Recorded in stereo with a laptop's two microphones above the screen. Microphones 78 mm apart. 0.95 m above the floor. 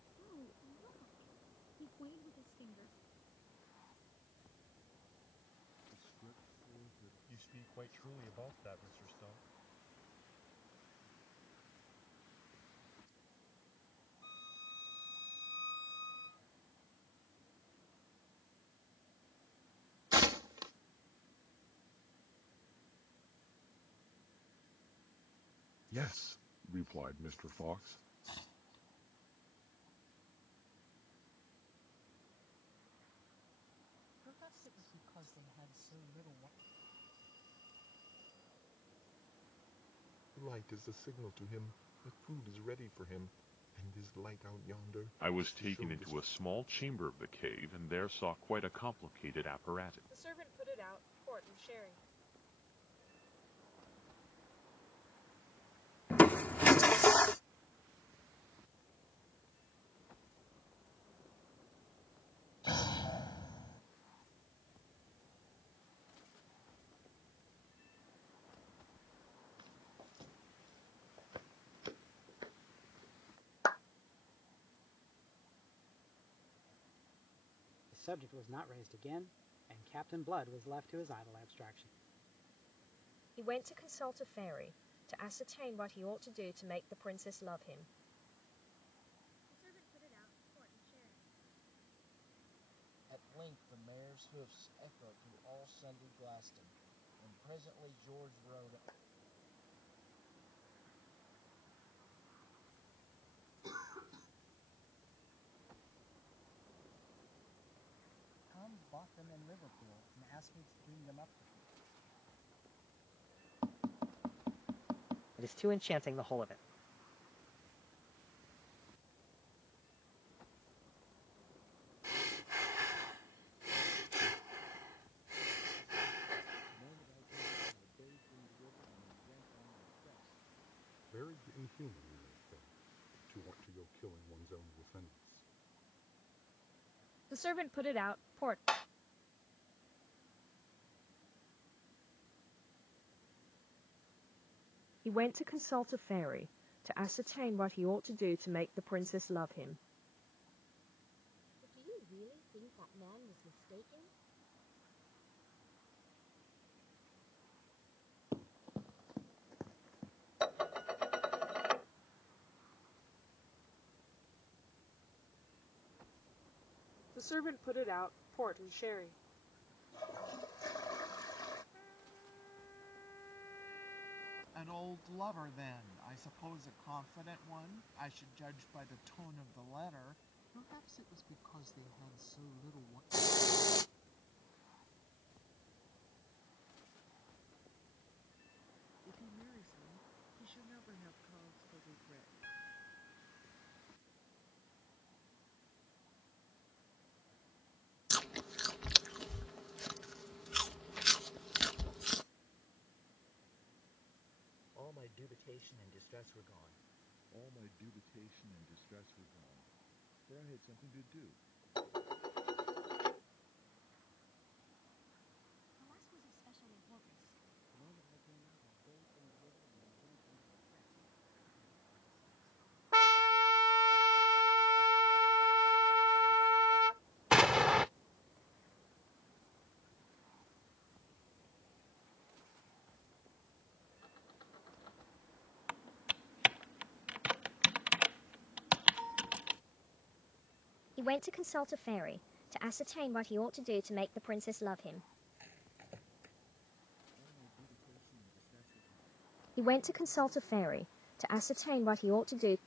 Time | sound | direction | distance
0.2 | a woman speaking | 75° left (ahead or behind) | ?
5.9 | a man speaking | 80° left | ?
7.3 | a man speaking | 25° left (ahead or behind) | ?
14.2 | a violin | 55° left (ahead or behind) | ?
20.1 | tearing paper | 55° right (ahead or behind) | ?
25.9 | a man speaking | 30° right (ahead or behind) | ?
28.3 | tearing paper | 85° left | ?
34.2 | a woman speaking | 70° right (ahead or behind) | ?
36.6 | a phone ringing | 65° left (ahead or behind) | ?
40.4 | a man speaking | 15° left (ahead or behind) | ?
45.2 | a man speaking | 20° left (ahead or behind) | ?
50.1 | a woman speaking | 5° right (ahead or behind) | ?
56.1 | crushing | 20° left (ahead or behind) | ?
62.6 | an explosion | 70° left (ahead or behind) | ?
69.6 | footsteps | 80° right | ?
73.7 | a clap | 50° left (ahead or behind) | ?
77.9 | a man speaking | 15° right (ahead or behind) | ?
83.4 | a man speaking | centre (ahead or behind) | ?
89.5 | a woman speaking | 20° right (ahead or behind) | ?
93.1 | a man speaking | 80° right | ?
98.9 | a clap | 55° left (ahead or behind) | ?
103.6 | a cough | 50° right (ahead or behind) | ?
108.5 | a man speaking | 40° left (ahead or behind) | ?
113.6 | tapping | 60° right (ahead or behind) | ?
115.4 | a man speaking | 5° left (ahead or behind) | ?
122.0 | breathing | 40° right (ahead or behind) | ?
126.7 | a man speaking | 75° left (ahead or behind) | ?
131.1 | a man speaking | 25° left (ahead or behind) | ?
137.3 | a woman speaking | 5° right (ahead or behind) | ?
138.7 | tapping | 10° left (ahead or behind) | ?
145.1 | a man speaking | 30° right (ahead or behind) | ?
151.6 | a woman speaking | 70° right (ahead or behind) | ?
158.3 | running footsteps | 40° right (ahead or behind) | ?
160.4 | dishes clattering | 10° right (ahead or behind) | ?
167.2 | a woman speaking | 45° left (ahead or behind) | ?
169.9 | a toilet flushing | 55° left (ahead or behind) | ?
171.7 | a trumpet | 35° left (ahead or behind) | ?
174.5 | a woman speaking | 5° right (ahead or behind) | ?
180.5 | a woman speaking | 60° left (ahead or behind) | ?
183.1 | a hiss | 55° left (ahead or behind) | ?
189.1 | a woman speaking | 10° right (ahead or behind) | ?
192.4 | a piano | 25° right (ahead or behind) | ?
198.1 | chewing | 5° left (ahead or behind) | ?
204.8 | a man speaking | 30° left (ahead or behind) | ?
207.3 | a man speaking | 25° right (ahead or behind) | ?
211.8 | dishes clattering | 85° left | ?
215.8 | a woman speaking | 10° right (ahead or behind) | ?
217.7 | a man speaking | 5° left (ahead or behind) | ?
222.9 | a trumpet | 50° right (ahead or behind) | ?
227.3 | an explosion | 10° right (ahead or behind) | ?
234.0 | a squeak | 65° left (ahead or behind) | ?
235.7 | typing on a keyboard | 20° right (ahead or behind) | ?
241.0 | a man speaking | centre (ahead or behind) | ?
245.4 | a rattle | 25° right (ahead or behind) | ?
247.2 | a man speaking | 35° right (ahead or behind) | ?
249.6 | a man speaking | 45° left (ahead or behind) | ?